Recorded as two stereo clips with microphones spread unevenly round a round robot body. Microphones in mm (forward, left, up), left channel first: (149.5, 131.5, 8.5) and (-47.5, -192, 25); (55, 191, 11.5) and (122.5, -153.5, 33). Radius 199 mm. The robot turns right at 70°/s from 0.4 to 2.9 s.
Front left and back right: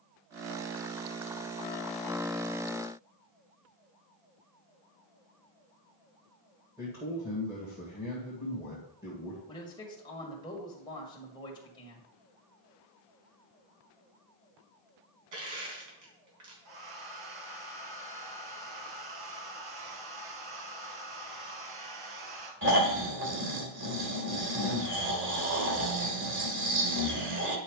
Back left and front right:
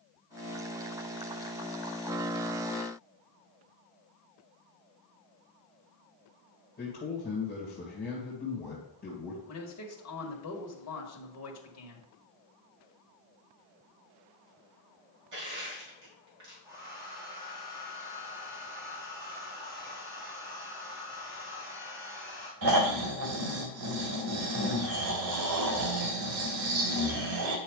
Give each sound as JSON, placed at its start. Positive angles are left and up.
{"t": 6.8, "sound": "a man speaking", "azimuth_deg": 155, "distance_m": 2.0}
{"t": 9.5, "sound": "a man speaking", "azimuth_deg": 135, "distance_m": 2.0}
{"t": 15.3, "sound": "crushing", "azimuth_deg": -140, "distance_m": 4.0}
{"t": 16.6, "sound": "a hair dryer", "azimuth_deg": -160, "distance_m": 1.6}
{"t": 22.6, "sound": "snoring", "azimuth_deg": -85, "distance_m": 1.9}